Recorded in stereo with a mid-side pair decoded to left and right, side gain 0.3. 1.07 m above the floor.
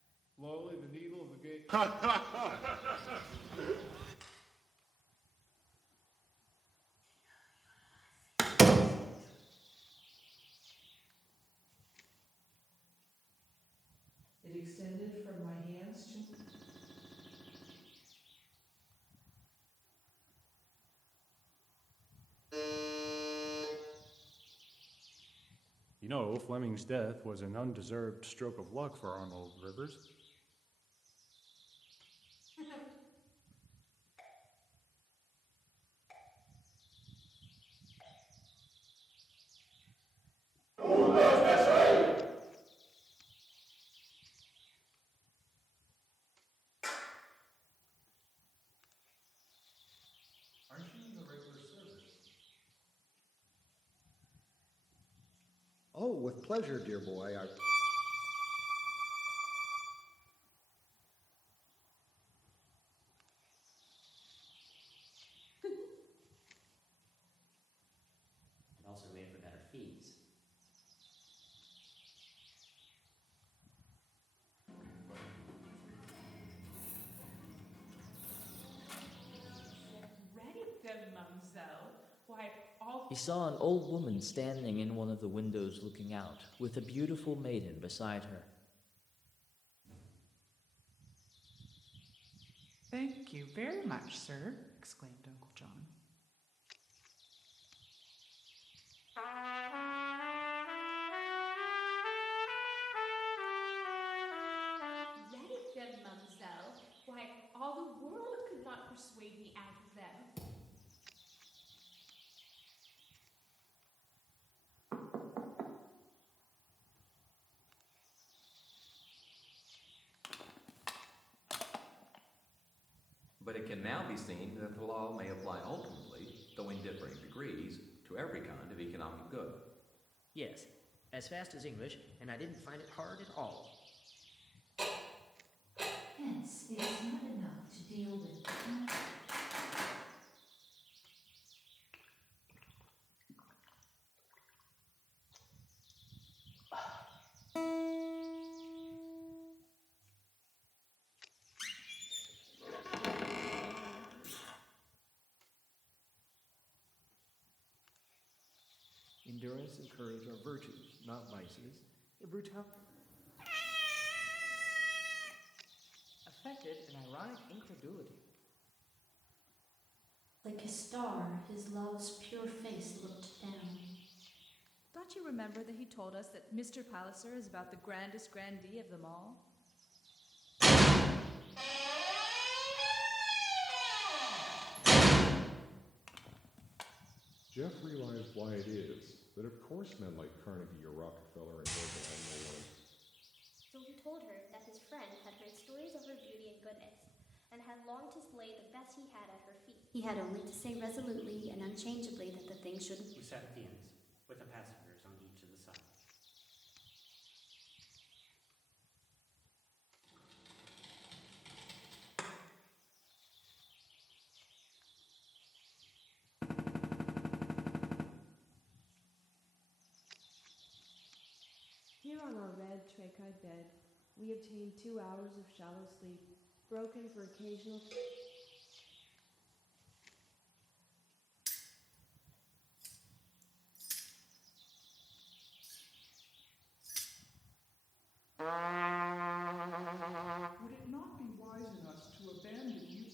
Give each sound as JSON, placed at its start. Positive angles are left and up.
{"t": 0.4, "sound": "a man speaking", "azimuth_deg": 5, "distance_m": 1.9}
{"t": 1.7, "sound": "laughter", "azimuth_deg": -60, "distance_m": 0.6}
{"t": 4.2, "sound": "a camera shutter", "azimuth_deg": -15, "distance_m": 2.5}
{"t": 7.0, "sound": "whispering", "azimuth_deg": 30, "distance_m": 3.0}
{"t": 8.4, "sound": "a door slam", "azimuth_deg": -35, "distance_m": 0.9}
{"t": 14.4, "sound": "a woman speaking", "azimuth_deg": -20, "distance_m": 4.0}
{"t": 16.3, "sound": "a gunshot", "azimuth_deg": -20, "distance_m": 2.0}
{"t": 22.5, "sound": "a buzzer", "azimuth_deg": -30, "distance_m": 5.0}
{"t": 26.0, "sound": "a man speaking", "azimuth_deg": -35, "distance_m": 0.5}
{"t": 32.6, "sound": "a giggle", "azimuth_deg": 40, "distance_m": 3.0}
{"t": 34.2, "sound": "a pop", "azimuth_deg": 30, "distance_m": 3.0}
{"t": 40.8, "sound": "a shout", "azimuth_deg": -55, "distance_m": 4.0}
{"t": 46.8, "sound": "a clap", "azimuth_deg": 25, "distance_m": 3.0}
{"t": 50.7, "sound": "a man speaking", "azimuth_deg": -40, "distance_m": 5.5}
{"t": 55.9, "sound": "a man speaking", "azimuth_deg": 25, "distance_m": 1.0}
{"t": 57.6, "sound": "a violin", "azimuth_deg": -45, "distance_m": 2.5}
{"t": 65.6, "sound": "a giggle", "azimuth_deg": 60, "distance_m": 1.6}
{"t": 68.8, "sound": "a man speaking", "azimuth_deg": -5, "distance_m": 2.0}
{"t": 74.7, "sound": "a dropped coin", "azimuth_deg": 30, "distance_m": 1.2}
{"t": 80.2, "sound": "a woman speaking", "azimuth_deg": -30, "distance_m": 2.5}
{"t": 83.1, "sound": "a man speaking", "azimuth_deg": 55, "distance_m": 0.6}
{"t": 89.8, "sound": "an explosion", "azimuth_deg": -55, "distance_m": 1.7}
{"t": 92.9, "sound": "a woman speaking", "azimuth_deg": -35, "distance_m": 1.0}
{"t": 99.2, "sound": "a trumpet", "azimuth_deg": 60, "distance_m": 0.8}
{"t": 105.2, "sound": "a woman speaking", "azimuth_deg": -25, "distance_m": 2.0}
{"t": 110.4, "sound": "a thud", "azimuth_deg": 5, "distance_m": 4.0}
{"t": 114.9, "sound": "knocking", "azimuth_deg": -70, "distance_m": 1.0}
{"t": 120.2, "sound": "crushing", "azimuth_deg": 35, "distance_m": 0.9}
{"t": 123.4, "sound": "a man speaking", "azimuth_deg": 10, "distance_m": 1.8}
{"t": 130.3, "sound": "a man speaking", "azimuth_deg": 30, "distance_m": 0.8}
{"t": 134.8, "sound": "ticking", "azimuth_deg": -35, "distance_m": 3.5}
{"t": 136.1, "sound": "a woman speaking", "azimuth_deg": -45, "distance_m": 5.5}
{"t": 138.4, "sound": "a clap", "azimuth_deg": -10, "distance_m": 4.5}
{"t": 141.9, "sound": "a gasp", "azimuth_deg": 40, "distance_m": 1.3}
{"t": 147.6, "sound": "a guitar", "azimuth_deg": 30, "distance_m": 0.6}
{"t": 151.6, "sound": "a squeak", "azimuth_deg": 40, "distance_m": 0.8}
{"t": 154.2, "sound": "a clunk", "azimuth_deg": 50, "distance_m": 1.3}
{"t": 159.2, "sound": "a man speaking", "azimuth_deg": -10, "distance_m": 1.2}
{"t": 162.7, "sound": "a cat meowing", "azimuth_deg": -5, "distance_m": 0.8}
{"t": 166.3, "sound": "a man speaking", "azimuth_deg": 45, "distance_m": 1.1}
{"t": 170.4, "sound": "a woman speaking", "azimuth_deg": -65, "distance_m": 2.5}
{"t": 174.9, "sound": "a woman speaking", "azimuth_deg": 30, "distance_m": 1.0}
{"t": 180.6, "sound": "a door slam", "azimuth_deg": -20, "distance_m": 4.5}
{"t": 186.1, "sound": "crushing", "azimuth_deg": 30, "distance_m": 0.9}
{"t": 187.5, "sound": "a man speaking", "azimuth_deg": 60, "distance_m": 0.7}
{"t": 191.7, "sound": "frying", "azimuth_deg": 5, "distance_m": 2.5}
{"t": 193.7, "sound": "a woman speaking", "azimuth_deg": 20, "distance_m": 2.0}
{"t": 199.9, "sound": "a woman speaking", "azimuth_deg": 0, "distance_m": 1.8}
{"t": 203.2, "sound": "a man speaking", "azimuth_deg": -30, "distance_m": 2.0}
{"t": 210.0, "sound": "typing on a keyboard", "azimuth_deg": -10, "distance_m": 3.0}
{"t": 212.2, "sound": "chopping", "azimuth_deg": 0, "distance_m": 1.6}
{"t": 216.4, "sound": "a gunshot", "azimuth_deg": 20, "distance_m": 0.7}
{"t": 222.0, "sound": "a woman speaking", "azimuth_deg": 20, "distance_m": 0.9}
{"t": 227.9, "sound": "a cowbell", "azimuth_deg": -30, "distance_m": 2.5}
{"t": 231.5, "sound": "keys jangling", "azimuth_deg": -25, "distance_m": 1.0}
{"t": 238.4, "sound": "a trumpet", "azimuth_deg": -5, "distance_m": 0.7}
{"t": 240.6, "sound": "a woman speaking", "azimuth_deg": 60, "distance_m": 1.5}